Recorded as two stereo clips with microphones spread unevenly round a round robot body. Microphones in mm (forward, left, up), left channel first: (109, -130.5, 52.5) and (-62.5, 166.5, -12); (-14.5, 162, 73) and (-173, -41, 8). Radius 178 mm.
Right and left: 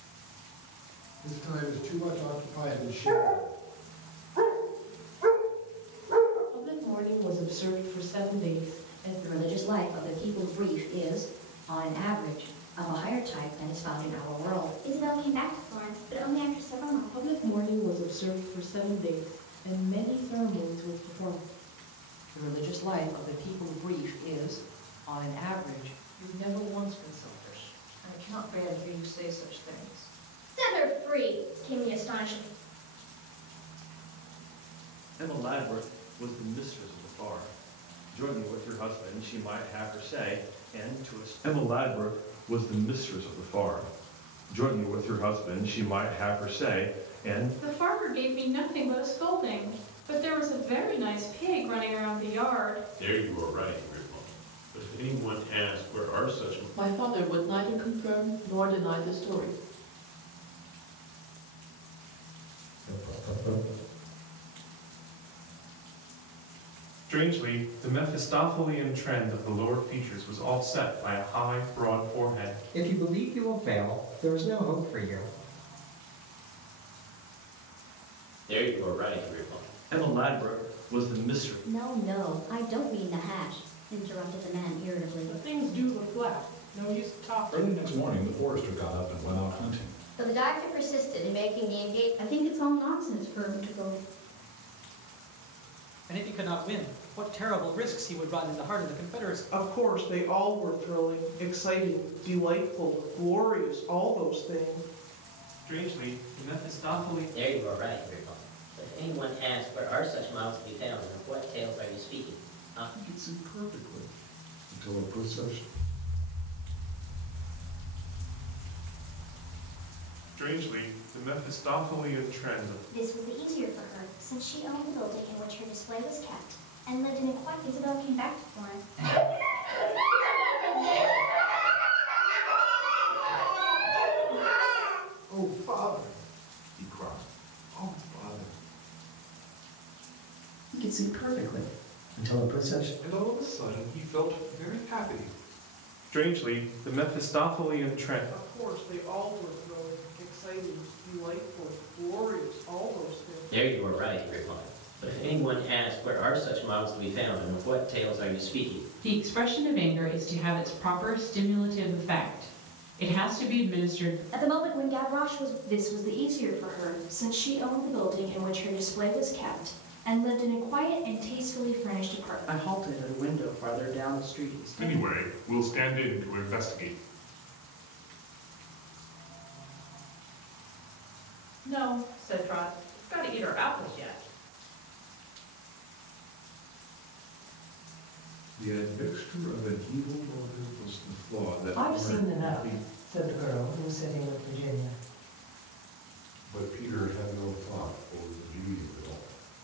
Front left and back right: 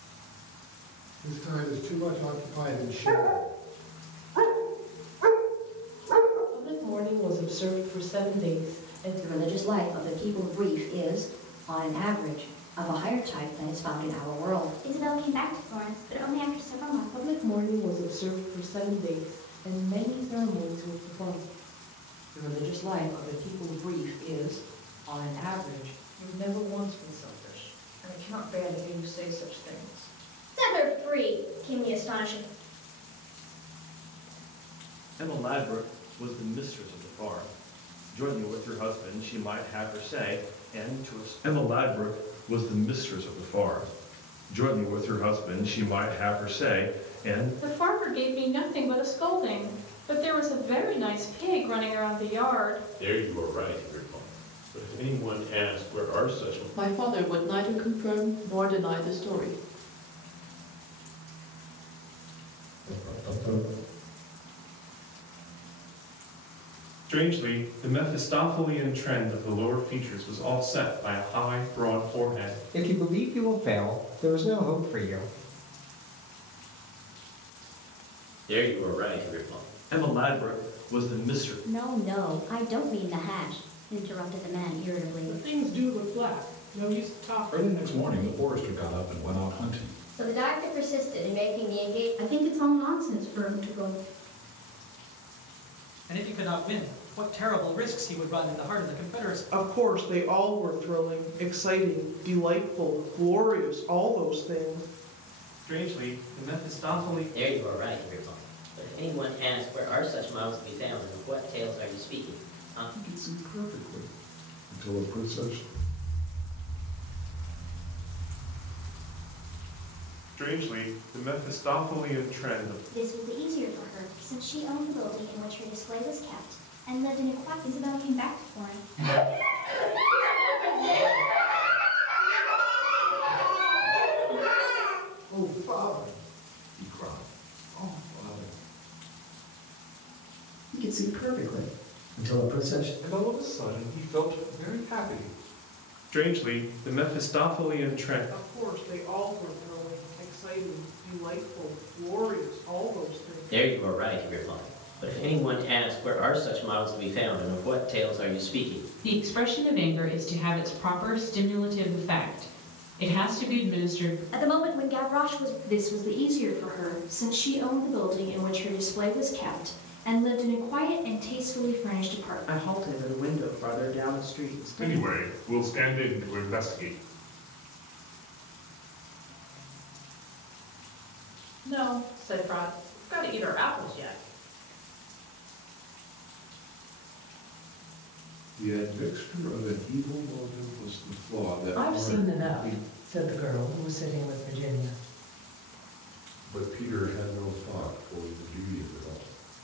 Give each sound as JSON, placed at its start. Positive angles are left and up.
{"t": 1.2, "sound": "a man speaking", "azimuth_deg": -140, "distance_m": 0.7}
{"t": 3.1, "sound": "a dog barking", "azimuth_deg": -170, "distance_m": 0.6}
{"t": 6.5, "sound": "a woman speaking", "azimuth_deg": 150, "distance_m": 1.7}
{"t": 9.2, "sound": "a woman speaking", "azimuth_deg": 160, "distance_m": 1.4}
{"t": 14.8, "sound": "a woman speaking", "azimuth_deg": 145, "distance_m": 1.8}
{"t": 17.1, "sound": "a woman speaking", "azimuth_deg": -50, "distance_m": 0.6}
{"t": 22.4, "sound": "a woman speaking", "azimuth_deg": -60, "distance_m": 0.5}
{"t": 26.2, "sound": "a woman speaking", "azimuth_deg": 145, "distance_m": 1.4}
{"t": 30.6, "sound": "a woman speaking", "azimuth_deg": 165, "distance_m": 1.5}
{"t": 35.2, "sound": "a man speaking", "azimuth_deg": 165, "distance_m": 0.7}
{"t": 41.4, "sound": "a man speaking", "azimuth_deg": 45, "distance_m": 0.6}
{"t": 47.6, "sound": "a woman speaking", "azimuth_deg": 125, "distance_m": 1.3}
{"t": 53.0, "sound": "a man speaking", "azimuth_deg": -30, "distance_m": 0.9}
{"t": 56.8, "sound": "a woman speaking", "azimuth_deg": 160, "distance_m": 1.0}
{"t": 62.9, "sound": "laughter", "azimuth_deg": -45, "distance_m": 1.1}
{"t": 67.1, "sound": "a man speaking", "azimuth_deg": 175, "distance_m": 1.7}
{"t": 72.7, "sound": "a man speaking", "azimuth_deg": 155, "distance_m": 0.6}
{"t": 78.5, "sound": "a man speaking", "azimuth_deg": -160, "distance_m": 1.6}
{"t": 79.9, "sound": "a man speaking", "azimuth_deg": 85, "distance_m": 0.9}
{"t": 81.7, "sound": "a woman speaking", "azimuth_deg": 180, "distance_m": 0.6}
{"t": 85.3, "sound": "a woman speaking", "azimuth_deg": -145, "distance_m": 1.2}
{"t": 87.5, "sound": "a man speaking", "azimuth_deg": 140, "distance_m": 1.5}
{"t": 90.2, "sound": "a woman speaking", "azimuth_deg": -40, "distance_m": 0.9}
{"t": 92.2, "sound": "a woman speaking", "azimuth_deg": -135, "distance_m": 1.0}
{"t": 96.1, "sound": "a man speaking", "azimuth_deg": 45, "distance_m": 0.6}
{"t": 99.5, "sound": "a woman speaking", "azimuth_deg": -135, "distance_m": 0.5}
{"t": 105.7, "sound": "a man speaking", "azimuth_deg": 160, "distance_m": 1.8}
{"t": 107.3, "sound": "a man speaking", "azimuth_deg": -175, "distance_m": 1.4}
{"t": 113.0, "sound": "a man speaking", "azimuth_deg": 150, "distance_m": 0.7}
{"t": 115.7, "sound": "an explosion", "azimuth_deg": 125, "distance_m": 1.2}
{"t": 120.4, "sound": "a man speaking", "azimuth_deg": 140, "distance_m": 0.9}
{"t": 122.9, "sound": "a woman speaking", "azimuth_deg": -50, "distance_m": 0.9}
{"t": 127.6, "sound": "a woman speaking", "azimuth_deg": 125, "distance_m": 1.2}
{"t": 129.0, "sound": "a giggle", "azimuth_deg": 155, "distance_m": 1.5}
{"t": 135.3, "sound": "a man speaking", "azimuth_deg": 70, "distance_m": 1.1}
{"t": 140.7, "sound": "a man speaking", "azimuth_deg": 0, "distance_m": 0.7}
{"t": 143.0, "sound": "a man speaking", "azimuth_deg": 135, "distance_m": 1.4}
{"t": 146.1, "sound": "a man speaking", "azimuth_deg": 40, "distance_m": 0.5}
{"t": 148.3, "sound": "a woman speaking", "azimuth_deg": 180, "distance_m": 0.9}
{"t": 153.5, "sound": "a man speaking", "azimuth_deg": 150, "distance_m": 2.0}
{"t": 159.0, "sound": "a woman speaking", "azimuth_deg": 70, "distance_m": 1.4}
{"t": 164.3, "sound": "a woman speaking", "azimuth_deg": 65, "distance_m": 0.6}
{"t": 165.7, "sound": "a woman speaking", "azimuth_deg": 105, "distance_m": 0.9}
{"t": 172.5, "sound": "a woman speaking", "azimuth_deg": 55, "distance_m": 0.5}
{"t": 174.8, "sound": "a man speaking", "azimuth_deg": -40, "distance_m": 0.7}
{"t": 181.7, "sound": "a woman speaking", "azimuth_deg": -120, "distance_m": 0.9}
{"t": 188.6, "sound": "a man speaking", "azimuth_deg": -85, "distance_m": 1.2}
{"t": 191.8, "sound": "a woman speaking", "azimuth_deg": -140, "distance_m": 0.9}
{"t": 196.5, "sound": "a man speaking", "azimuth_deg": -155, "distance_m": 1.2}